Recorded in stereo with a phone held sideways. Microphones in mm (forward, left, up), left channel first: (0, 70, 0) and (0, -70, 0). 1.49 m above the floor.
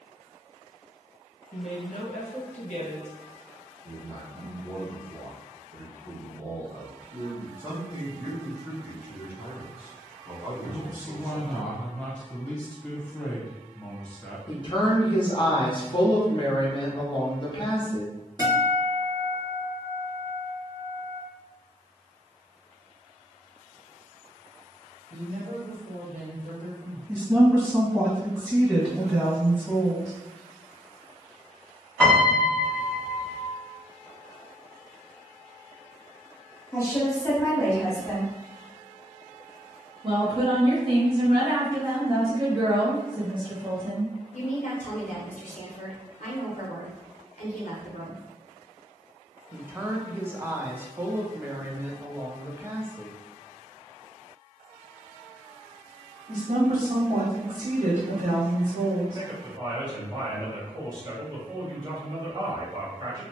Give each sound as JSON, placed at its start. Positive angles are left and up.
{"t": 1.5, "sound": "a woman speaking", "side_deg": 60, "distance_m": 1.1}
{"t": 3.8, "sound": "a man speaking", "side_deg": -70, "distance_m": 1.5}
{"t": 7.6, "sound": "a man speaking", "side_deg": -15, "distance_m": 1.3}
{"t": 10.6, "sound": "a man speaking", "side_deg": 10, "distance_m": 1.0}
{"t": 14.5, "sound": "a woman speaking", "side_deg": 35, "distance_m": 0.7}
{"t": 18.4, "sound": "a guitar", "side_deg": -25, "distance_m": 1.2}
{"t": 25.1, "sound": "a woman speaking", "side_deg": -65, "distance_m": 1.3}
{"t": 27.1, "sound": "a woman speaking", "side_deg": -10, "distance_m": 1.6}
{"t": 32.0, "sound": "a piano", "side_deg": -5, "distance_m": 1.4}
{"t": 36.7, "sound": "a woman speaking", "side_deg": 20, "distance_m": 1.0}
{"t": 40.0, "sound": "a woman speaking", "side_deg": -35, "distance_m": 0.7}
{"t": 44.3, "sound": "a woman speaking", "side_deg": 60, "distance_m": 0.9}
{"t": 49.5, "sound": "a woman speaking", "side_deg": -15, "distance_m": 0.5}
{"t": 56.3, "sound": "a woman speaking", "side_deg": -65, "distance_m": 1.4}
{"t": 59.1, "sound": "a man speaking", "side_deg": -30, "distance_m": 1.0}